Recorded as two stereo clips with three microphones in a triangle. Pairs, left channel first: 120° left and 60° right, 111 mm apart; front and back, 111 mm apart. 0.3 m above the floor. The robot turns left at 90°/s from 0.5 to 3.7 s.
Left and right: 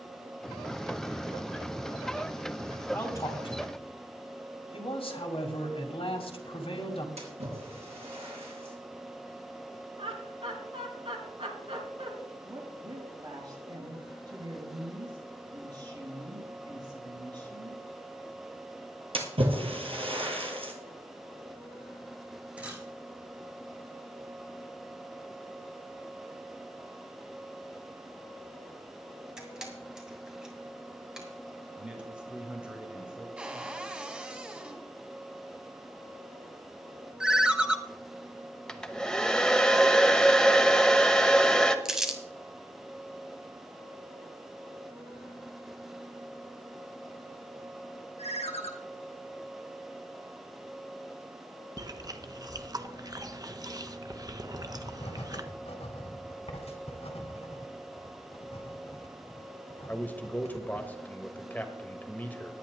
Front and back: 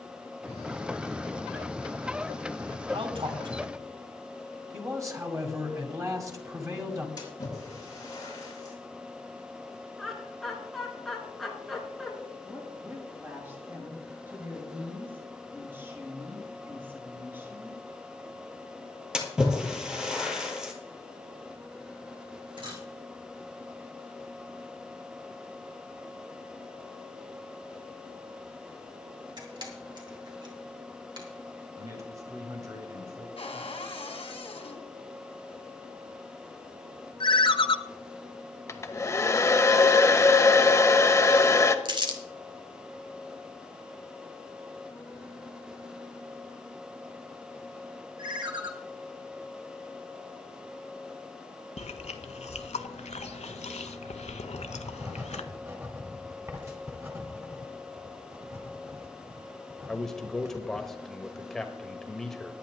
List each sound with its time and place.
2.9 s a man speaking: 165° right, 2 m; by 7.1 s 125° left, 2 m
7.2 s a splash: 50° right, 5.5 m
10.0 s laughter: 90° right, 3.5 m
12.4 s a woman speaking: 110° right, 5 m
19.1 s a splash: 95° right, 2 m
22.6 s a camera shutter: 140° right, 4 m
29.4 s a camera shutter: 145° right, 2.5 m
31.8 s a man speaking: 135° right, 1.4 m
33.4 s a cupboard door: 15° left, 1.7 m
37.2 s a ringtone: 20° left, 0.7 m
38.7 s a hair dryer: 40° left, 0.8 m
41.9 s crumpling: 145° right, 1.4 m
48.2 s a ringtone: 135° left, 2 m
51.8 s chewing: 5° right, 0.8 m
54.4 s writing: 115° left, 2 m
59.9 s a man speaking: 80° left, 1.1 m